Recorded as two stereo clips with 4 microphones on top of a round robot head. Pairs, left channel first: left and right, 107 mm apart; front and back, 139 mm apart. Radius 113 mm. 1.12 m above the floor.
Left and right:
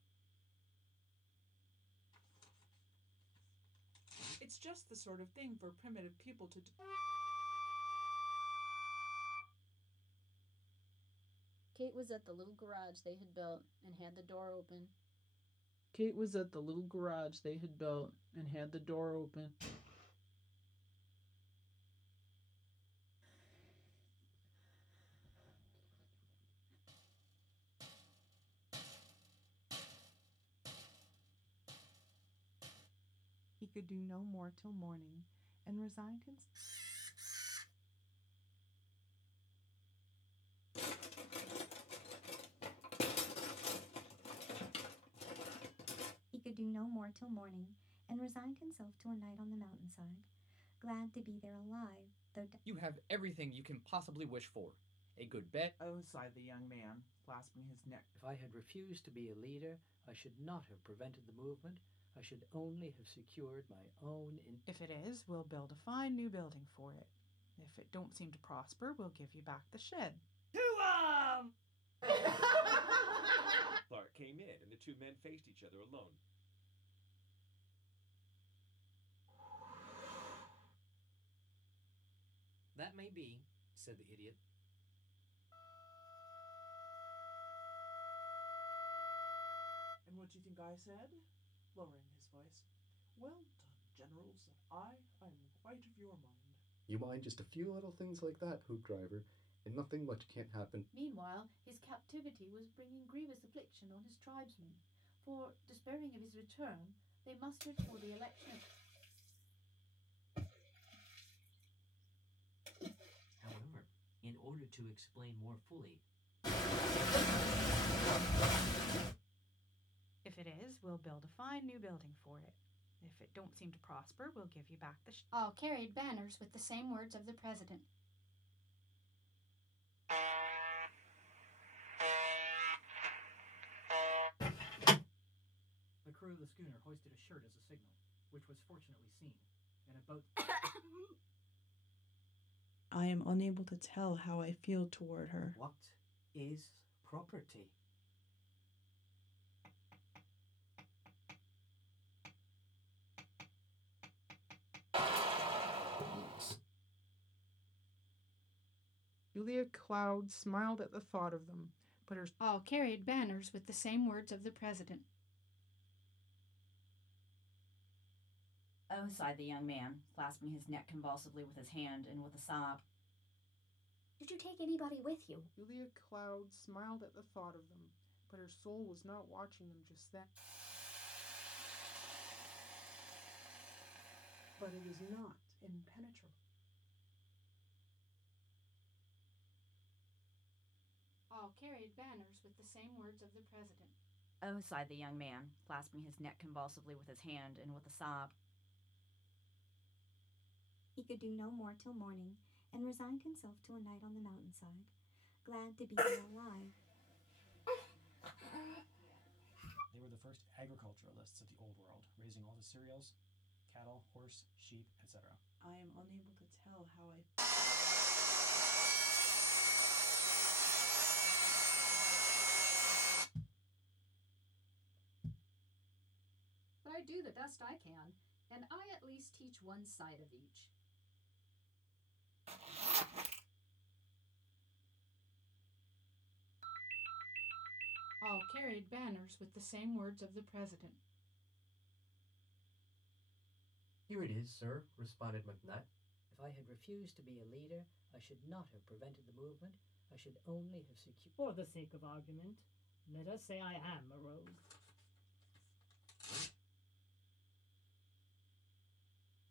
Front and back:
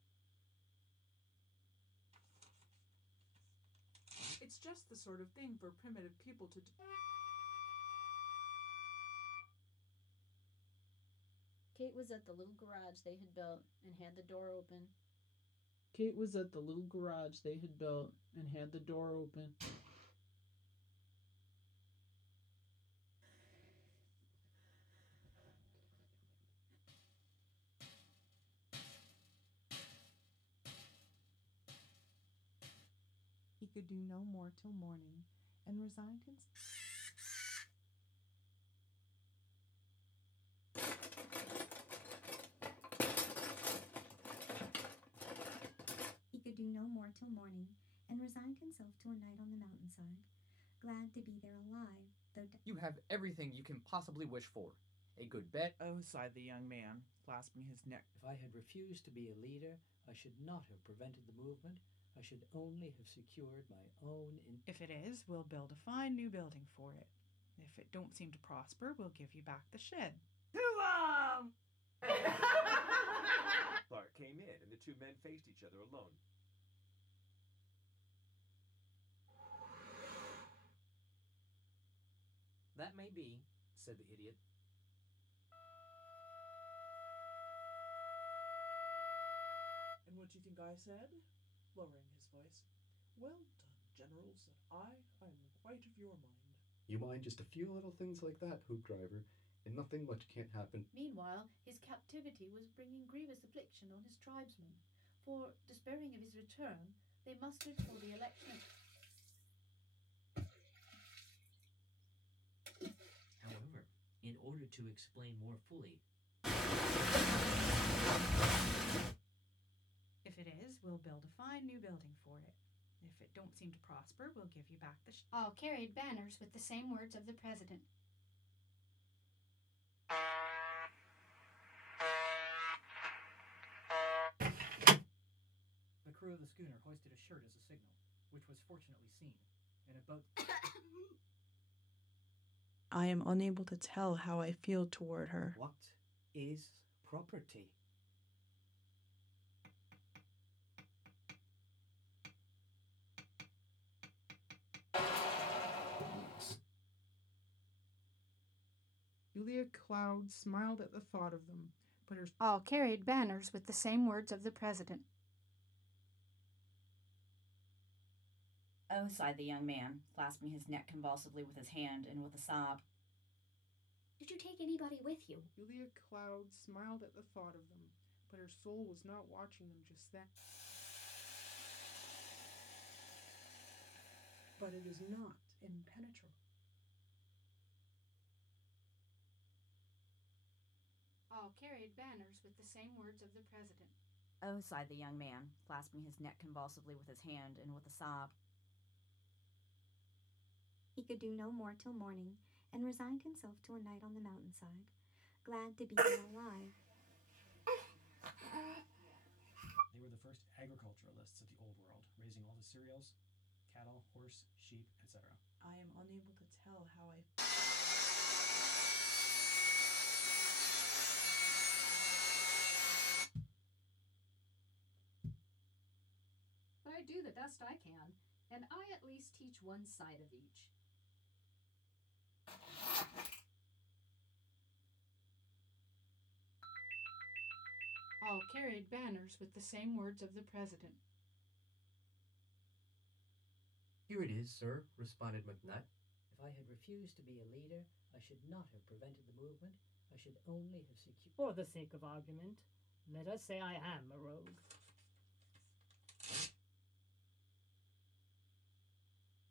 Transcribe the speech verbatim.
It's just the sort of thing for primitive people to do. Kate was at the little garage they had built and had the door open. Kate was at the little garage they had built and had the door open. He could do no more till morning, and resigned himself. He could do no more till morning, and resigned himself to a night on the mountainside, glad to be there alive, though. De- you have everything you can possibly wish for. A good bed. Oh, sighed the young man, clasping his neck. If I had refused to be a leader, I should not have prevented the movement. I should only have secured my own... In- if it is, we'll build a fine new building for it. If it don't seem to prosper, we'll give you back the shed. To um! Clark came in, and the two men faced each other alone. That may be, said the idiot. And what do you think I said? Lowering his voice. Well done, generals. I am quite of your mind. You mind just a few little things like that, Hoopdriver, and nothing much can't happen. Meanwhile, his captivity was bringing grievous affliction on his tribesmen, for, despairing of his return, they mustered for the election of... However, in order to explain more fully... If it is, we'll build a fine new building for it. If it don't seem to prosper, we'll give you back the... Sh- All carried banners with the same words of the president. The crew of the schooner hoisted a shirt as a signal, which was fortunately seen, and a boat... I am unable to tell how I feel toward her. What is property? Julia Cloud smiled at the thought of them, but her... All carried banners with the same words of the president. Oh, sighed the young man, clasping his neck convulsively with his hand and with a sob. Did you take anybody with you? Julia Cloud smiled at the thought of them, but her soul was not watching them just then. But it is not impenetrable. All carried banners with the same words of the president. Oh, sighed the young man, clasping his neck convulsively with his hand and with a sob. He could do no more till morning, and resigned himself to a night on the mountainside, glad to be there alive. They were the first agriculturalists of the Old World, raising all the cereals, cattle, horse, sheep, et cetera. I am unable to tell how I... But I do the best I can, and I at least teach one side of each. All carried banners with the same words of the president. Here it is, sir, responded McNutt. If I had refused to be a leader, I should not have prevented the movement. I should only have secured... For the sake of argument, let us say I am a rogue.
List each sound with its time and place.
2.1 s tearing paper: 140° left, 1.6 m
4.4 s a woman speaking: 65° right, 1.0 m
6.8 s a flute: 5° left, 0.6 m
11.8 s a woman speaking: 45° right, 0.9 m
15.9 s a woman speaking: 10° right, 0.7 m
19.6 s a gunshot: 145° left, 1.8 m
23.2 s whispering: 170° right, 0.8 m
26.9 s a rattle: 35° right, 1.3 m
33.6 s a woman speaking: 15° right, 0.6 m
36.5 s a camera shutter: 80° right, 0.8 m
40.8 s a drawer: 75° left, 0.6 m
46.3 s a woman speaking: 10° right, 1.1 m
52.7 s a man speaking: 115° right, 0.6 m
55.8 s a woman speaking: 155° left, 0.6 m
58.1 s a man speaking: 15° right, 1.1 m
64.7 s a woman speaking: 35° left, 0.7 m
70.5 s a shout: 100° right, 0.6 m
72.0 s laughter: 105° right, 0.6 m
73.9 s a man speaking: 110° right, 0.8 m
79.3 s a whoosh: 140° right, 1.2 m
82.8 s a man speaking: 100° right, 0.8 m
85.5 s a flute: 75° left, 0.7 m
90.1 s a woman speaking: 150° right, 1.2 m
96.9 s a man speaking: 40° right, 1.4 m
100.9 s a woman speaking: 140° right, 1.4 m
107.6 s a splash: 150° right, 1.6 m
113.4 s a man speaking: 160° right, 1.6 m
116.4 s breathing: 100° left, 0.6 m
120.2 s a woman speaking: 10° left, 1.0 m
125.3 s a woman speaking: 35° right, 1.4 m
130.1 s a buzzer: 90° right, 0.6 m
134.4 s a door slam: 155° left, 0.8 m
136.1 s a man speaking: 170° left, 1.1 m
140.4 s a cough: 15° right, 0.7 m
142.9 s a woman speaking: 95° left, 0.5 m
145.6 s a man speaking: 150° left, 0.9 m
149.6 s tapping: 170° right, 1.5 m
154.9 s a drill: 50° right, 1.4 m
159.3 s a woman speaking: 5° right, 0.8 m
162.4 s a woman speaking: 110° left, 0.5 m
168.9 s a woman speaking: 145° left, 1.6 m
174.2 s a woman speaking: 25° left, 1.2 m
175.6 s a woman speaking: 35° left, 0.9 m
180.3 s a hiss: 20° right, 0.5 m
184.6 s a woman speaking: 155° right, 1.2 m
191.3 s a woman speaking: 145° right, 1.3 m
194.4 s a woman speaking: 20° right, 0.7 m
201.0 s a woman speaking: 100° left, 1.0 m
206.0 s a baby crying: 150° left, 0.9 m
209.9 s a man speaking: 45° right, 1.6 m
215.6 s a woman speaking: 140° right, 1.5 m
217.4 s sawing: 25° right, 0.6 m
223.3 s a thud: 155° right, 1.0 m
226.8 s a woman speaking: 55° right, 1.5 m
232.5 s a zipper: 60° right, 0.8 m
236.6 s a ringtone: 80° right, 1.1 m
238.2 s a woman speaking: 135° right, 1.2 m
244.1 s a man speaking: 150° right, 1.5 m
246.3 s a man speaking: straight ahead, 1.2 m
251.4 s a woman speaking: 100° left, 1.0 m
254.5 s tearing paper: 145° left, 1.5 m